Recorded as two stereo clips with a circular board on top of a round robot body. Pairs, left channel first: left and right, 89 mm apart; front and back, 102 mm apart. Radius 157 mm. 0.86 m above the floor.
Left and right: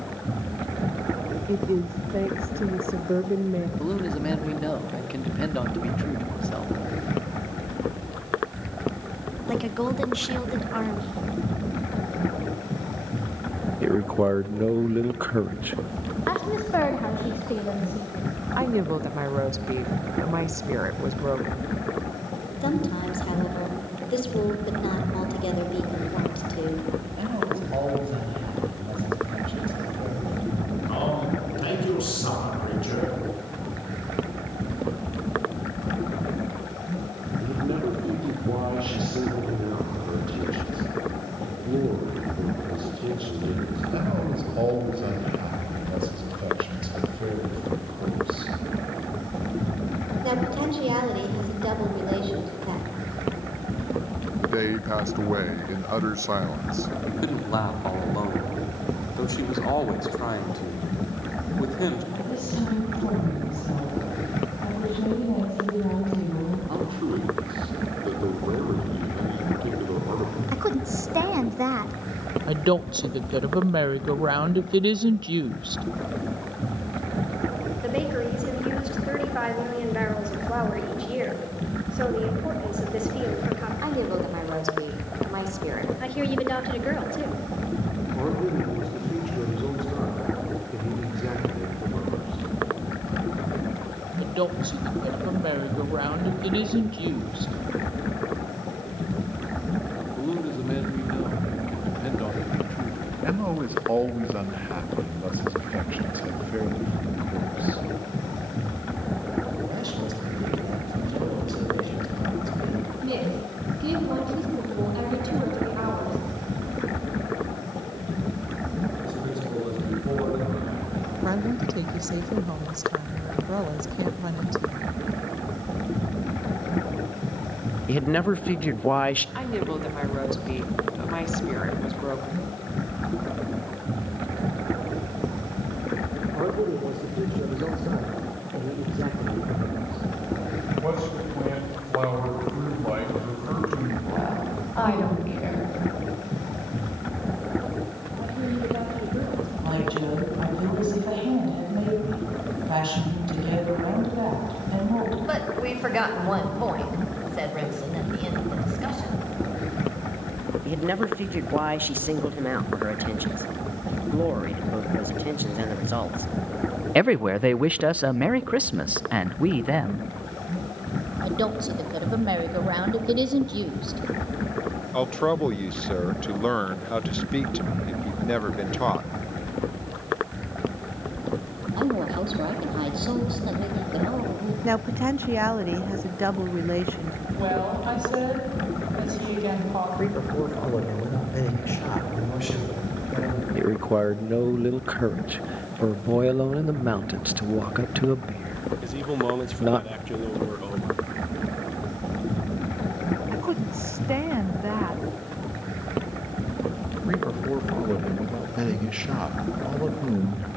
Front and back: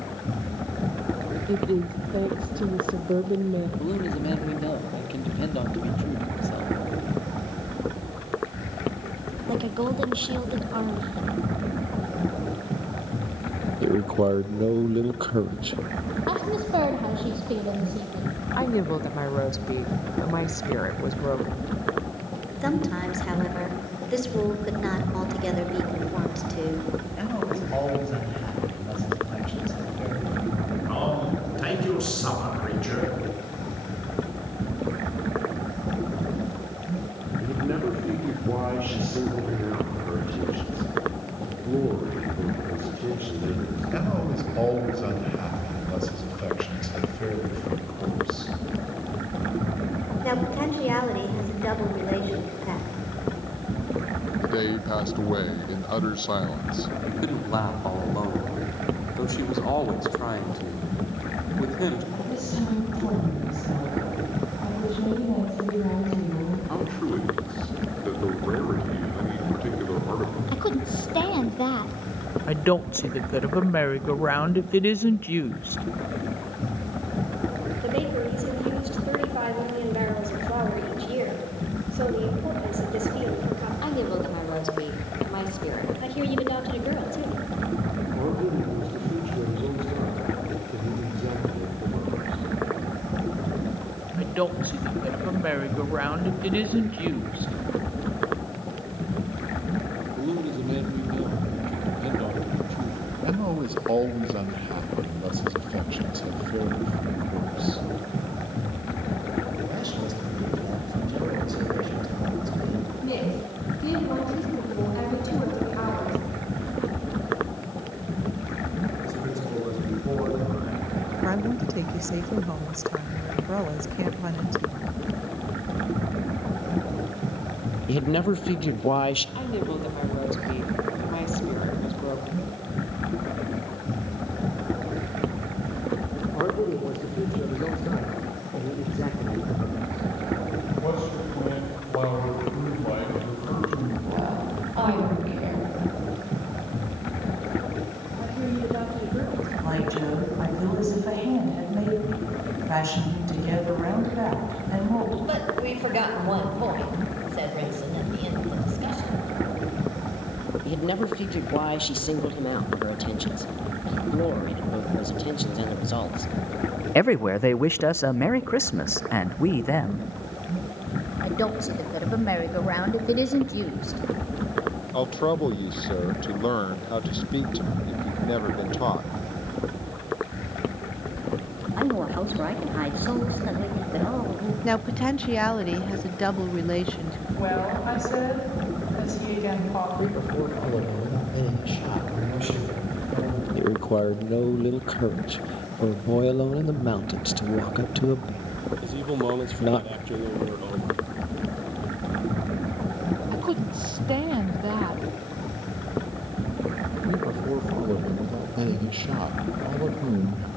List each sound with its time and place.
1.5 s a woman speaking: 150° right, 0.8 m
3.8 s a man speaking: 10° left, 1.7 m
9.5 s a woman speaking: straight behind, 1.4 m
13.8 s a man speaking: 155° right, 0.7 m
16.3 s a woman speaking: 155° left, 1.7 m
18.6 s a woman speaking: 45° right, 1.0 m
22.6 s a woman speaking: 90° left, 3.5 m
27.2 s a man speaking: 80° right, 7.5 m
30.9 s a man speaking: 85° left, 10 m
37.4 s a man speaking: 110° right, 3.5 m
43.9 s a man speaking: 85° right, 6.5 m
50.2 s a woman speaking: 70° right, 4.5 m
54.4 s a man speaking: 35° right, 0.6 m
57.1 s a man speaking: 50° left, 3 m
62.1 s a woman speaking: 55° left, 7.5 m
66.7 s a man speaking: 80° right, 3 m
70.5 s a woman speaking: 40° right, 1.3 m
72.5 s a woman speaking: 65° right, 0.6 m
77.8 s a woman speaking: 170° right, 4 m
83.8 s a woman speaking: 40° right, 4 m
86.0 s a woman speaking: 15° left, 3 m
88.1 s a man speaking: straight behind, 3 m
94.2 s a woman speaking: 105° right, 1.9 m
100.2 s a man speaking: 165° left, 2 m
103.2 s a man speaking: 160° right, 1.9 m
109.7 s a man speaking: 130° right, 6 m
113.0 s a woman speaking: 55° right, 9.5 m
119.0 s a man speaking: 125° right, 8.5 m
121.2 s a woman speaking: 125° right, 1.3 m
127.9 s a man speaking: 15° left, 0.9 m
129.3 s a woman speaking: 5° left, 3 m
136.3 s a man speaking: 55° right, 2.5 m
140.7 s a man speaking: 25° right, 5 m
144.1 s a woman speaking: 160° left, 8 m
148.2 s a woman speaking: 125° right, 2.5 m
149.6 s a woman speaking: 120° right, 7.5 m
155.3 s a woman speaking: 170° right, 5 m
160.7 s a man speaking: 25° right, 1.7 m
166.9 s a man speaking: 30° right, 0.7 m
171.2 s a woman speaking: 60° right, 1.8 m
174.9 s a man speaking: 15° left, 0.6 m
181.8 s a woman speaking: 110° right, 2.0 m
184.6 s a woman speaking: 70° right, 0.8 m
187.3 s a woman speaking: 55° right, 6.5 m
190.0 s a man speaking: 30° left, 4 m
192.1 s a man speaking: straight behind, 8 m
193.6 s a man speaking: 20° right, 0.7 m
198.8 s a man speaking: 170° right, 1.0 m
203.3 s a woman speaking: 145° right, 0.5 m
207.1 s a man speaking: 170° right, 1.9 m